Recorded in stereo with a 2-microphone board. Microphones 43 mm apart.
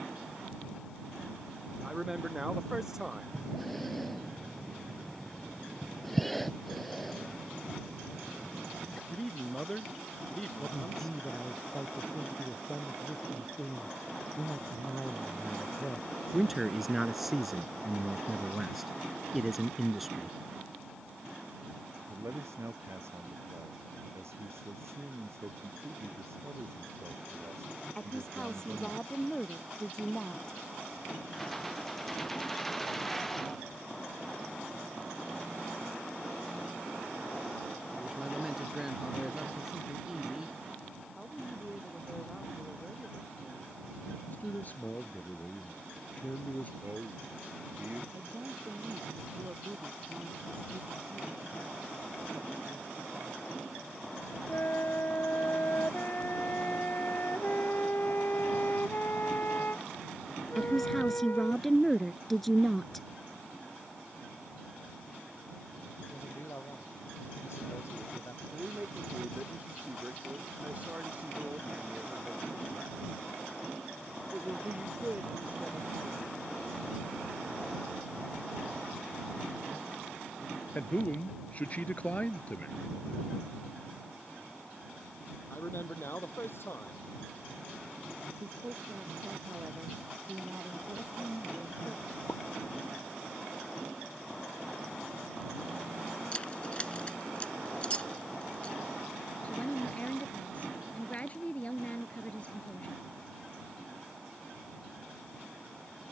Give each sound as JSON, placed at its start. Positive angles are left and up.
{"t": 1.8, "sound": "a man speaking", "side_deg": -10}
{"t": 3.3, "sound": "breathing", "side_deg": 5}
{"t": 9.1, "sound": "a man speaking", "side_deg": 10}
{"t": 10.6, "sound": "a man speaking", "side_deg": 25}
{"t": 16.3, "sound": "a man speaking", "side_deg": -5}
{"t": 22.1, "sound": "a man speaking", "side_deg": -70}
{"t": 27.9, "sound": "a woman speaking", "side_deg": 15}
{"t": 31.3, "sound": "keys jangling", "side_deg": 5}
{"t": 38.0, "sound": "a man speaking", "side_deg": -15}
{"t": 41.2, "sound": "a woman speaking", "side_deg": 5}
{"t": 44.3, "sound": "a man speaking", "side_deg": 40}
{"t": 46.8, "sound": "a man speaking", "side_deg": -45}
{"t": 48.1, "sound": "a man speaking", "side_deg": -50}
{"t": 54.5, "sound": "a flute", "side_deg": 50}
{"t": 60.5, "sound": "a woman speaking", "side_deg": 5}
{"t": 66.1, "sound": "a man speaking", "side_deg": 70}
{"t": 68.5, "sound": "a man speaking", "side_deg": -35}
{"t": 74.3, "sound": "a woman speaking", "side_deg": -30}
{"t": 80.8, "sound": "a man speaking", "side_deg": 35}
{"t": 85.5, "sound": "a man speaking", "side_deg": 60}
{"t": 88.4, "sound": "a woman speaking", "side_deg": -45}
{"t": 91.0, "sound": "a woman speaking", "side_deg": 40}
{"t": 92.3, "sound": "a pop", "side_deg": 80}
{"t": 96.3, "sound": "keys jangling", "side_deg": 25}
{"t": 99.4, "sound": "a woman speaking", "side_deg": 30}